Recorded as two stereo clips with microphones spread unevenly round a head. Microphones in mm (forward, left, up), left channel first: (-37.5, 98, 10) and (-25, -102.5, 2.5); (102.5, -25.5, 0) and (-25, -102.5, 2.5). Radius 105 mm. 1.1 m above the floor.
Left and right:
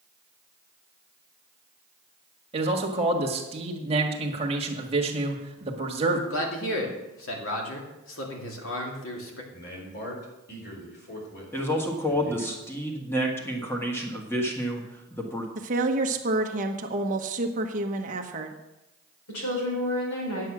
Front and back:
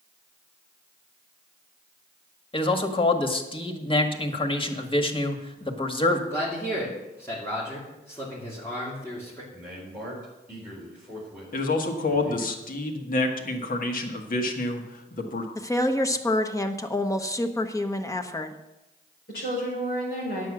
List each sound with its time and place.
2.5 s a man speaking: 20° right, 1.5 m
6.3 s a man speaking: 110° left, 2.5 m
9.5 s a man speaking: 125° left, 4 m
11.5 s a man speaking: 15° left, 1.5 m
15.6 s a woman speaking: 35° right, 1.1 m
19.3 s a woman speaking: 75° left, 5 m